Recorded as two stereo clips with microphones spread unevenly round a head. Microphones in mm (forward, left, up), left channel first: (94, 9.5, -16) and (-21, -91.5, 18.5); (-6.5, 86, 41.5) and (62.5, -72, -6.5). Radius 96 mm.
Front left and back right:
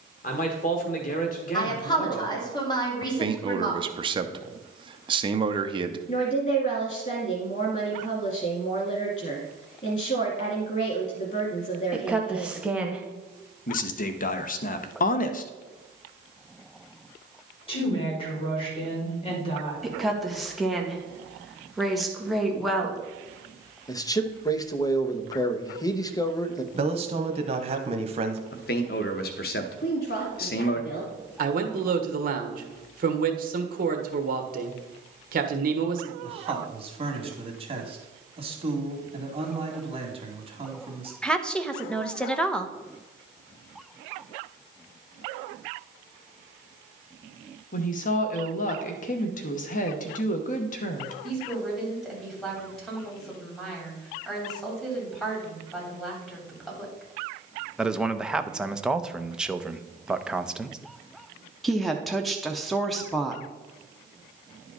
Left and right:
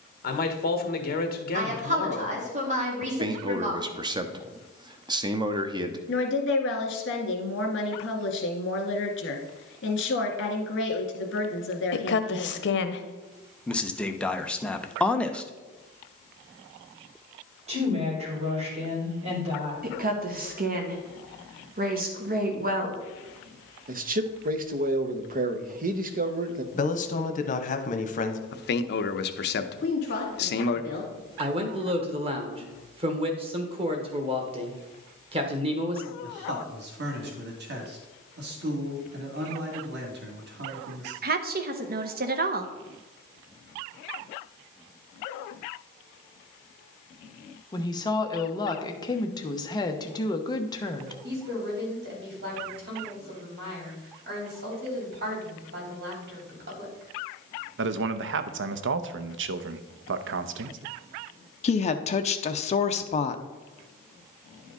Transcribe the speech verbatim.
I might fall from the garret again I apologize tomorrow. for my recent faint odor remarks. was perceptible. The same odor he had... Nor did they relish spending more money publishing more literature. In short, adding greatly to the burdens of their campaign. It cut the skin. Missus Dave Dyer snapped. Honest. Two magter rushed in and died. It cut the skin. Raised great wealth. As Chip raced away over the prairie, he discovered that Bellastona did not have many friends. A faint odor was perceptible. We tried. Same odor. I went below to the lounge, from which some chords were wafting. Captain Nemo was... The hut was furnished with a chest, a stool, and an unlighted lantern which hung from the... Perhaps she hasn't noticed it at all. When he saw ill luck, it came into his head to do a good turn. These were riddled and beflowered tumbles of the mire, are insulted and pardoned by the laughter of the public. That is one of the habits I must alter in the children, thought Constance. He had touched a sore spot.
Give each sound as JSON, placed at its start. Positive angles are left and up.
{"t": 0.2, "sound": "a man speaking", "azimuth_deg": 75, "distance_m": 1.5}
{"t": 1.5, "sound": "a woman speaking", "azimuth_deg": -20, "distance_m": 2.5}
{"t": 3.0, "sound": "a man speaking", "azimuth_deg": -80, "distance_m": 0.7}
{"t": 6.1, "sound": "a woman speaking", "azimuth_deg": 95, "distance_m": 1.9}
{"t": 11.9, "sound": "a woman speaking", "azimuth_deg": 130, "distance_m": 0.8}
{"t": 13.7, "sound": "a man speaking", "azimuth_deg": 25, "distance_m": 0.8}
{"t": 17.7, "sound": "a woman speaking", "azimuth_deg": -15, "distance_m": 4.0}
{"t": 19.8, "sound": "a woman speaking", "azimuth_deg": -45, "distance_m": 1.8}
{"t": 23.9, "sound": "a man speaking", "azimuth_deg": -25, "distance_m": 0.9}
{"t": 26.7, "sound": "a man speaking", "azimuth_deg": 165, "distance_m": 0.8}
{"t": 28.5, "sound": "a man speaking", "azimuth_deg": 85, "distance_m": 0.7}
{"t": 29.8, "sound": "a woman speaking", "azimuth_deg": 80, "distance_m": 2.0}
{"t": 31.4, "sound": "a man speaking", "azimuth_deg": -110, "distance_m": 1.3}
{"t": 36.2, "sound": "a man speaking", "azimuth_deg": -80, "distance_m": 2.0}
{"t": 41.2, "sound": "a woman speaking", "azimuth_deg": -40, "distance_m": 0.9}
{"t": 47.7, "sound": "a woman speaking", "azimuth_deg": 40, "distance_m": 1.1}
{"t": 51.2, "sound": "a woman speaking", "azimuth_deg": -45, "distance_m": 3.5}
{"t": 57.8, "sound": "a man speaking", "azimuth_deg": -55, "distance_m": 0.7}
{"t": 61.6, "sound": "a woman speaking", "azimuth_deg": 95, "distance_m": 0.5}